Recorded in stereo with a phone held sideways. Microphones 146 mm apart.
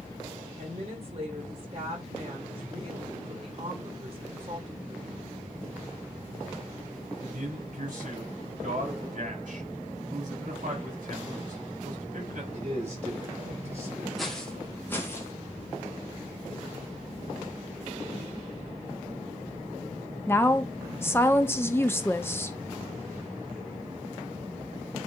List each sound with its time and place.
0.6 s a woman speaking: 45° right (ahead or behind), 4 m
7.3 s a man speaking: 65° right (ahead or behind), 3.5 m
12.5 s a man speaking: 45° right (ahead or behind), 6.5 m
14.2 s footsteps: centre (ahead or behind), 1.7 m; by 15.3 s 20° left (ahead or behind), 2.0 m
20.3 s a woman speaking: 15° left (ahead or behind), 0.6 m